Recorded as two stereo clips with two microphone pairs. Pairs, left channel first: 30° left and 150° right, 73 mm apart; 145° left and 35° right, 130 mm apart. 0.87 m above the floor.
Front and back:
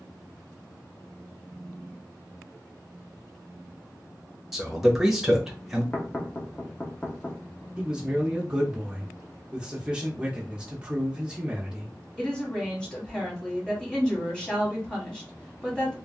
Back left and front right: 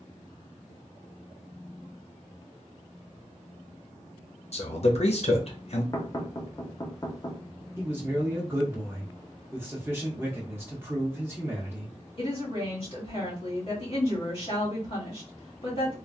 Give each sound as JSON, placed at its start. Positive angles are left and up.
{"t": 4.5, "sound": "a man speaking", "azimuth_deg": 130, "distance_m": 0.8}
{"t": 5.9, "sound": "knocking", "azimuth_deg": 90, "distance_m": 0.6}
{"t": 7.8, "sound": "a man speaking", "azimuth_deg": -85, "distance_m": 0.7}
{"t": 12.2, "sound": "a woman speaking", "azimuth_deg": 110, "distance_m": 1.7}